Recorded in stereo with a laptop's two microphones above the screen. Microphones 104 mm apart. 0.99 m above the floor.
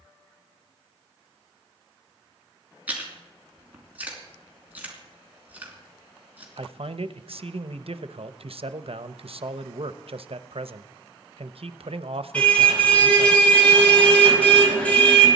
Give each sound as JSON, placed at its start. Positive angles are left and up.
{"t": 2.9, "sound": "chewing", "side_deg": -15, "distance_m": 3.0}
{"t": 6.6, "sound": "a man speaking", "side_deg": -65, "distance_m": 0.8}
{"t": 12.3, "sound": "a car horn", "side_deg": 10, "distance_m": 3.0}